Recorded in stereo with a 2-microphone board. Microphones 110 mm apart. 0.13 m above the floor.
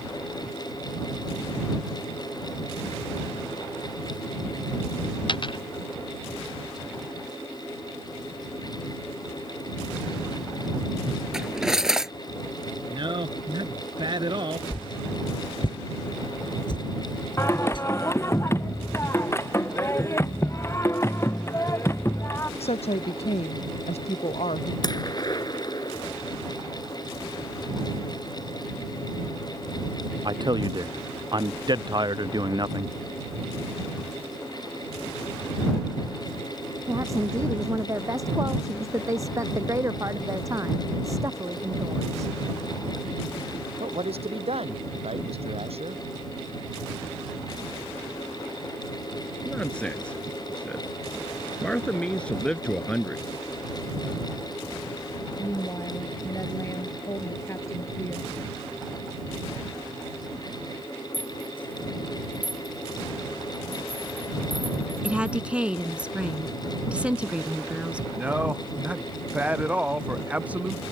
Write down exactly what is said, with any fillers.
No, not bad at all. Such I became, as people are here. I tell you, Dick, I'm dead tired of doing nothing. Perhaps indeed it was one of their best qualities that they spent the greater part of their time stuffily indoors. But what is to be done, right, Mister Asher? Nonsense, he said. Martha means to live to a hundred. Meanwhile, Ned Land holding Captain Cleo. It had decayed in the spring, disintegrating the girls. No, not bad at all for absolute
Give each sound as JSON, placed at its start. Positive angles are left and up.
{"t": 5.3, "sound": "a dropped coin", "side_deg": 45}
{"t": 11.3, "sound": "cutlery clinking", "side_deg": -5}
{"t": 12.9, "sound": "a man speaking", "side_deg": -45}
{"t": 14.7, "sound": "a whoosh", "side_deg": 45}
{"t": 17.4, "sound": "singing", "side_deg": 25}
{"t": 22.6, "sound": "a woman speaking", "side_deg": 70}
{"t": 24.8, "sound": "a gunshot", "side_deg": 40}
{"t": 30.2, "sound": "a man speaking", "side_deg": -40}
{"t": 36.9, "sound": "a woman speaking", "side_deg": -30}
{"t": 43.8, "sound": "a man speaking", "side_deg": -65}
{"t": 49.5, "sound": "a man speaking", "side_deg": 10}
{"t": 55.4, "sound": "a woman speaking", "side_deg": 30}
{"t": 61.1, "sound": "a rattle", "side_deg": 55}
{"t": 65.0, "sound": "a woman speaking", "side_deg": -10}
{"t": 68.2, "sound": "a man speaking", "side_deg": -10}